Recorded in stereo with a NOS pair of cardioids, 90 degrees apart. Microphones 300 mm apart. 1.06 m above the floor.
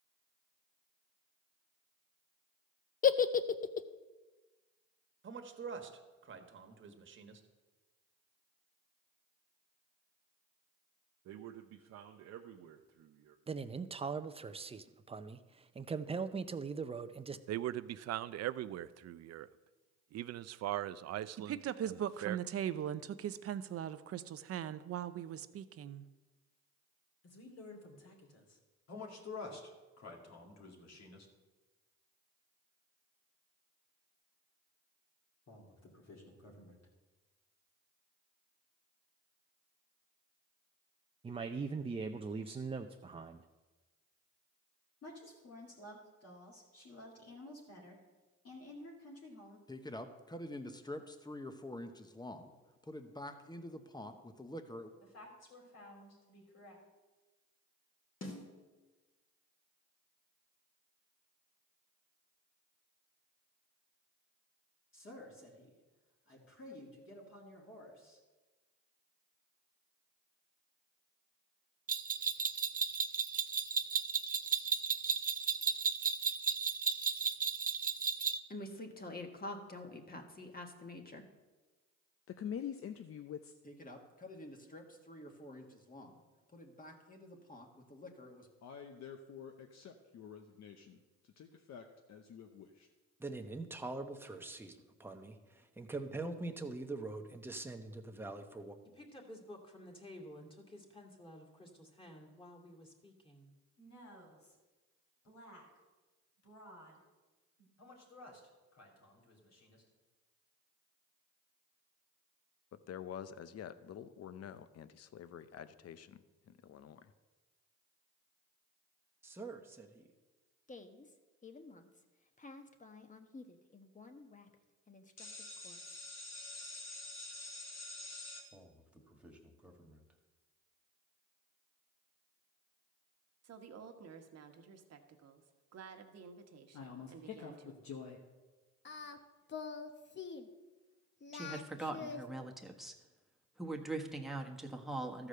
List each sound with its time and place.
3.0 s a giggle: 30° left, 0.5 m
5.2 s a man speaking: 40° right, 1.5 m
11.2 s a man speaking: 65° right, 0.8 m
13.5 s a man speaking: 20° right, 0.6 m
17.5 s a man speaking: 60° right, 0.5 m
21.4 s a woman speaking: 55° right, 0.6 m
27.2 s a woman speaking: 55° left, 2.5 m
28.9 s a man speaking: 60° left, 2.5 m
35.5 s a man speaking: 60° left, 2.5 m
41.2 s a man speaking: 20° right, 0.5 m
45.0 s a woman speaking: 55° left, 2.5 m
49.7 s a man speaking: 15° left, 0.9 m
55.0 s a woman speaking: 60° left, 3.5 m
58.2 s a snare drum: 45° left, 2.5 m
64.9 s a man speaking: 45° left, 3 m
71.9 s a bell: 30° right, 0.6 m
78.5 s a woman speaking: 30° left, 1.5 m
82.3 s a woman speaking: 50° left, 0.6 m
83.6 s a man speaking: 30° left, 1.8 m
88.6 s a man speaking: 65° left, 0.8 m
93.2 s a man speaking: 5° right, 1.1 m
98.8 s a woman speaking: 15° left, 2.5 m
103.8 s a woman speaking: 70° left, 3.5 m
107.8 s a man speaking: 60° left, 3.5 m
112.7 s a man speaking: 55° left, 0.6 m
119.2 s a man speaking: 10° right, 1.2 m
120.7 s a woman speaking: 25° left, 1.2 m
125.2 s a bell: 60° left, 2.5 m
128.5 s a man speaking: 5° right, 1.9 m
133.4 s a woman speaking: 60° right, 1.3 m
136.7 s a man speaking: 70° left, 1.1 m
138.8 s singing: 40° left, 0.9 m
141.3 s a woman speaking: straight ahead, 1.4 m